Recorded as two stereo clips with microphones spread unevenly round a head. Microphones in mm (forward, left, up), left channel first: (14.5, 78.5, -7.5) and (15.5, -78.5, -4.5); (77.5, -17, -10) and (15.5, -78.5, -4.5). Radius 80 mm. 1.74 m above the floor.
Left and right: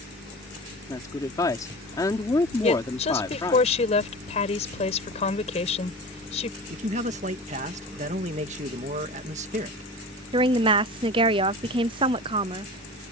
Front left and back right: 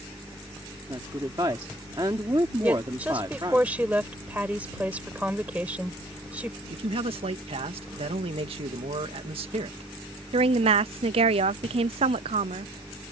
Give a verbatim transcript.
That's good advice, and worth more Yet, than just five before francs. She left Patty's place for convocation, she... If you have a slight past, that only makes you the more atmospheric. During the Mass, Snegiryov became somewhat calmer.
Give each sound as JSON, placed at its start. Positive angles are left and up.
{"t": 0.9, "sound": "a woman speaking", "azimuth_deg": 160}
{"t": 2.6, "sound": "a woman speaking", "azimuth_deg": 145}
{"t": 6.7, "sound": "a man speaking", "azimuth_deg": -140}
{"t": 10.3, "sound": "a woman speaking", "azimuth_deg": -150}